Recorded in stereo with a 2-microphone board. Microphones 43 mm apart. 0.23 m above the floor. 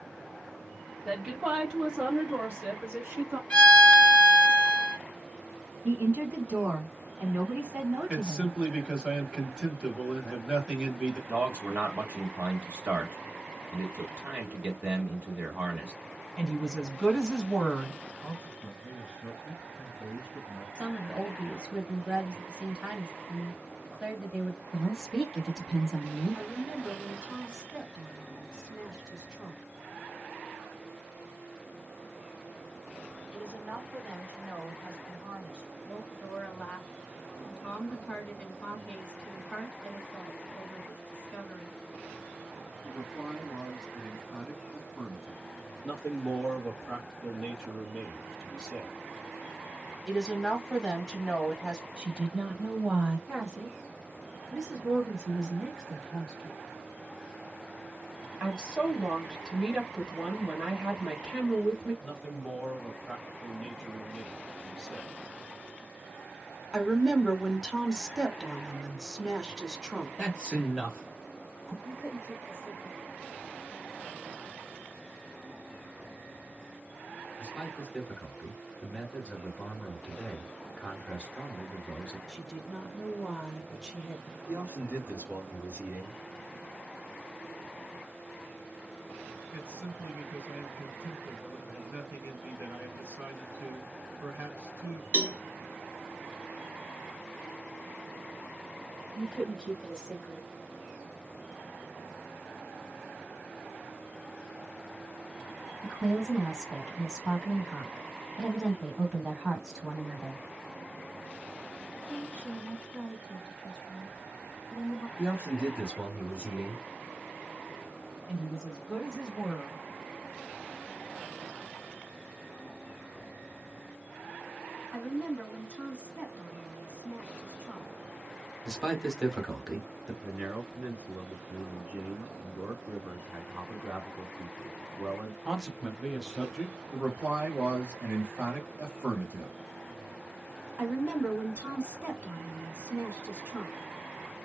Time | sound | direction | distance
1.1 | a woman speaking | 5° left (ahead or behind) | 1.1 m
3.5 | a violin | 25° left (ahead or behind) | 0.6 m
5.8 | a woman speaking | 40° right (ahead or behind) | 1.4 m
8.1 | a man speaking | 15° right (ahead or behind) | 1.1 m
11.3 | a man speaking | 40° right (ahead or behind) | 1.2 m
16.4 | a woman speaking | 5° right (ahead or behind) | 1.1 m
18.2 | a man speaking | 30° left (ahead or behind) | 1.7 m
20.8 | a woman speaking | 25° right (ahead or behind) | 1.3 m
24.7 | a woman speaking | 5° right (ahead or behind) | 1.2 m
26.4 | a woman speaking | centre (ahead or behind) | 1.4 m
33.3 | a woman speaking | 25° right (ahead or behind) | 1.5 m
35.9 | a woman speaking | 20° left (ahead or behind) | 1.2 m
42.8 | a man speaking | centre (ahead or behind) | 1.7 m
45.8 | a man speaking | 5° left (ahead or behind) | 1.3 m
50.1 | a woman speaking | centre (ahead or behind) | 1.5 m
52.0 | a woman speaking | 20° right (ahead or behind) | 1.0 m
53.3 | a woman speaking | centre (ahead or behind) | 1.3 m
58.4 | a woman speaking | 10° right (ahead or behind) | 1.9 m
62.0 | a man speaking | 15° left (ahead or behind) | 1.1 m
66.7 | a woman speaking | centre (ahead or behind) | 1.1 m
70.2 | a man speaking | 20° right (ahead or behind) | 1.3 m
71.8 | a woman speaking | 15° right (ahead or behind) | 1.4 m
77.4 | a man speaking | 15° left (ahead or behind) | 1.3 m
82.3 | a woman speaking | centre (ahead or behind) | 1.1 m
84.5 | a man speaking | 45° right (ahead or behind) | 1.2 m
89.5 | a man speaking | 45° right (ahead or behind) | 1.6 m
95.1 | a cowbell | 40° right (ahead or behind) | 0.9 m
99.2 | a woman speaking | 15° right (ahead or behind) | 1.0 m
105.8 | a woman speaking | 15° right (ahead or behind) | 2.0 m
112.0 | a woman speaking | 25° left (ahead or behind) | 1.4 m
115.2 | a man speaking | 20° right (ahead or behind) | 1.7 m
118.3 | a woman speaking | 5° right (ahead or behind) | 1.0 m
124.9 | a woman speaking | 35° right (ahead or behind) | 1.5 m
128.7 | a man speaking | 5° right (ahead or behind) | 1.0 m
130.2 | a man speaking | 30° right (ahead or behind) | 1.7 m
135.4 | a man speaking | centre (ahead or behind) | 1.0 m
136.9 | a man speaking | 25° right (ahead or behind) | 1.3 m
140.8 | a woman speaking | 35° right (ahead or behind) | 1.8 m